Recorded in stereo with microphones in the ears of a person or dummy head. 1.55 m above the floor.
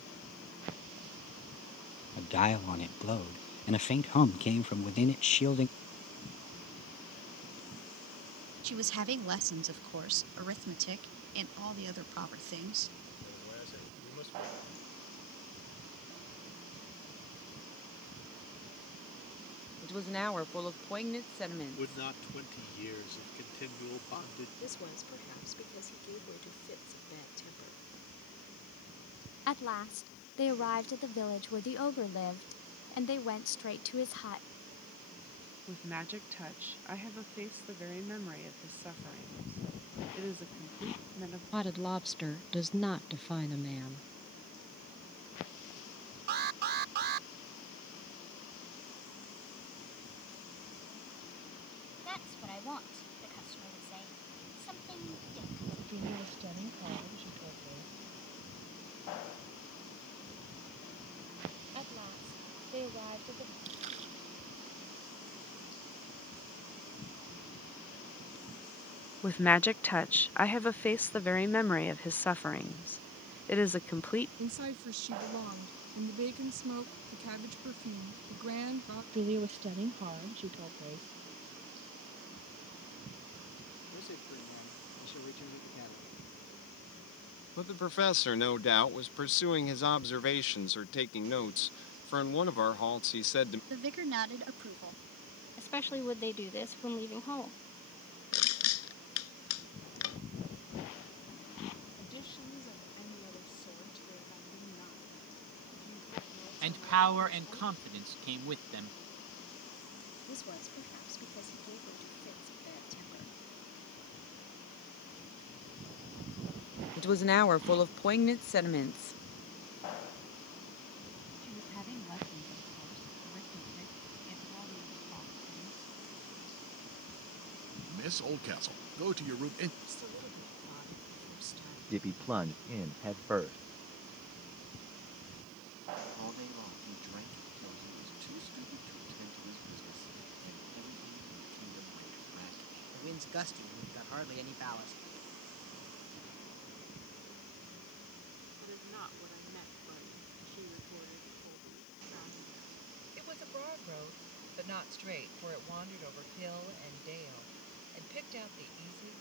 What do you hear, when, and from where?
2.2 s a man speaking: 40° left (ahead or behind)
8.6 s a woman speaking: 75° right (ahead or behind)
13.2 s a man speaking: 70° left (ahead or behind)
19.8 s a woman speaking: 5° left (ahead or behind)
21.8 s a man speaking: 50° left (ahead or behind)
24.6 s a woman speaking: 50° left (ahead or behind)
29.5 s a woman speaking: 70° left (ahead or behind)
35.7 s a woman speaking: 15° right (ahead or behind)
41.5 s a woman speaking: centre (ahead or behind)
46.3 s an alarm: 55° right (ahead or behind)
52.0 s a woman speaking: 5° left (ahead or behind)
55.9 s a woman speaking: 35° right (ahead or behind)
61.8 s a woman speaking: 35° right (ahead or behind)
63.6 s a splash: 40° right (ahead or behind)
69.2 s a woman speaking: 15° left (ahead or behind)
74.4 s a woman speaking: 85° right
79.1 s a woman speaking: 40° right (ahead or behind)
83.9 s a man speaking: 65° left (ahead or behind)
87.6 s a man speaking: 65° left (ahead or behind)
93.7 s a woman speaking: 70° right (ahead or behind)
95.6 s a woman speaking: 10° left (ahead or behind)
98.3 s crushing: 80° left
102.0 s a woman speaking: 25° left (ahead or behind)
106.6 s a man speaking: 75° right (ahead or behind)
110.3 s a woman speaking: 55° left (ahead or behind)
117.0 s a woman speaking: 60° left (ahead or behind)
121.4 s a woman speaking: 5° left (ahead or behind)
127.9 s a man speaking: 65° right (ahead or behind)
129.8 s a woman speaking: 85° right
131.9 s a man speaking: 10° right (ahead or behind)
136.2 s a man speaking: 85° right
142.9 s a man speaking: 85° right
148.6 s a woman speaking: 85° right
153.2 s a woman speaking: 50° right (ahead or behind)